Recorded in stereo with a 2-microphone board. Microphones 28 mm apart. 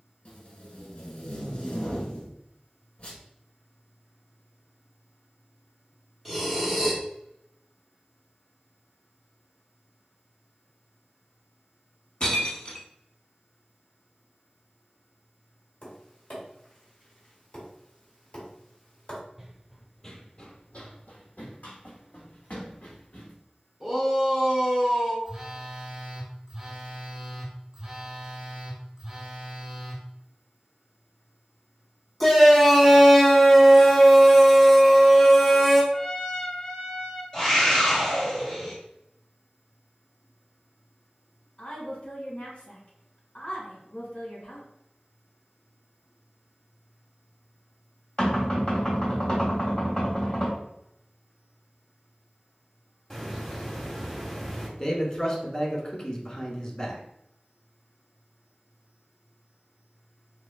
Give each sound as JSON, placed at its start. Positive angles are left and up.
{"t": 0.2, "sound": "tape being pulled", "side_deg": 50, "distance_m": 1.0}
{"t": 6.2, "sound": "breathing", "side_deg": 0, "distance_m": 0.8}
{"t": 12.2, "sound": "breaking glass", "side_deg": 40, "distance_m": 0.7}
{"t": 15.8, "sound": "tapping", "side_deg": 45, "distance_m": 1.5}
{"t": 19.4, "sound": "running footsteps", "side_deg": -10, "distance_m": 0.6}
{"t": 23.8, "sound": "a shout", "side_deg": -5, "distance_m": 1.3}
{"t": 25.2, "sound": "a phone buzzing", "side_deg": -20, "distance_m": 0.9}
{"t": 32.2, "sound": "a shout", "side_deg": 5, "distance_m": 0.6}
{"t": 35.9, "sound": "a trumpet", "side_deg": 30, "distance_m": 1.0}
{"t": 37.3, "sound": "a scream", "side_deg": 15, "distance_m": 1.6}
{"t": 41.6, "sound": "a woman speaking", "side_deg": 50, "distance_m": 1.7}
{"t": 48.2, "sound": "knocking", "side_deg": 40, "distance_m": 1.4}
{"t": 53.1, "sound": "a hiss", "side_deg": 15, "distance_m": 1.1}
{"t": 54.8, "sound": "a man speaking", "side_deg": 30, "distance_m": 1.1}